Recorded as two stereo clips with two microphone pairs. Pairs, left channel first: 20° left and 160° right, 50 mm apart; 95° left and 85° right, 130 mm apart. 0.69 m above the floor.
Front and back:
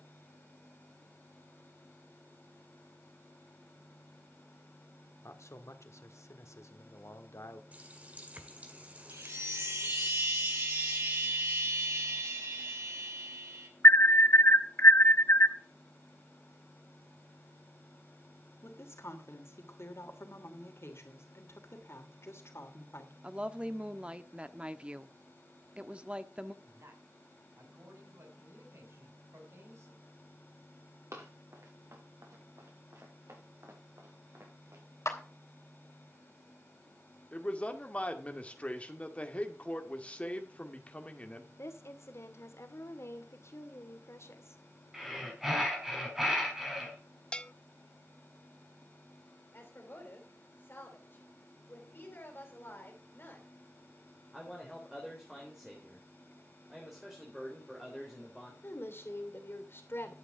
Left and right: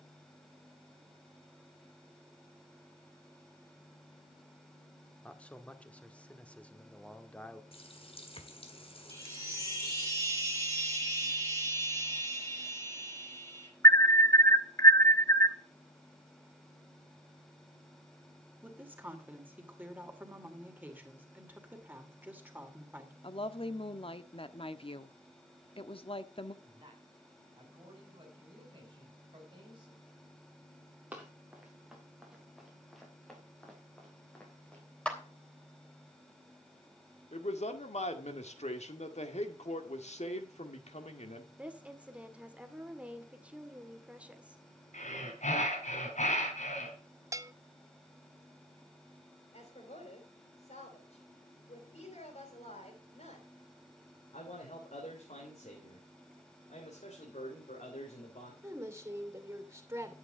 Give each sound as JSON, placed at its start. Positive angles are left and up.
{"t": 5.2, "sound": "a man speaking", "azimuth_deg": 15, "distance_m": 1.5}
{"t": 7.7, "sound": "a running tap", "azimuth_deg": 135, "distance_m": 1.8}
{"t": 9.1, "sound": "a chime", "azimuth_deg": 160, "distance_m": 4.5}
{"t": 13.8, "sound": "an alarm", "azimuth_deg": 35, "distance_m": 1.0}
{"t": 18.6, "sound": "a woman speaking", "azimuth_deg": -10, "distance_m": 2.5}
{"t": 23.2, "sound": "a woman speaking", "azimuth_deg": 130, "distance_m": 1.0}
{"t": 26.6, "sound": "a man speaking", "azimuth_deg": -140, "distance_m": 5.5}
{"t": 31.1, "sound": "running footsteps", "azimuth_deg": -165, "distance_m": 3.5}
{"t": 35.0, "sound": "a clap", "azimuth_deg": 10, "distance_m": 3.0}
{"t": 37.3, "sound": "a man speaking", "azimuth_deg": 80, "distance_m": 1.9}
{"t": 41.6, "sound": "a woman speaking", "azimuth_deg": -5, "distance_m": 1.7}
{"t": 44.9, "sound": "breathing", "azimuth_deg": 115, "distance_m": 4.0}
{"t": 47.3, "sound": "a bell", "azimuth_deg": -40, "distance_m": 0.6}
{"t": 49.5, "sound": "a woman speaking", "azimuth_deg": 70, "distance_m": 3.5}
{"t": 54.3, "sound": "a man speaking", "azimuth_deg": 110, "distance_m": 3.5}
{"t": 58.6, "sound": "a woman speaking", "azimuth_deg": -20, "distance_m": 2.5}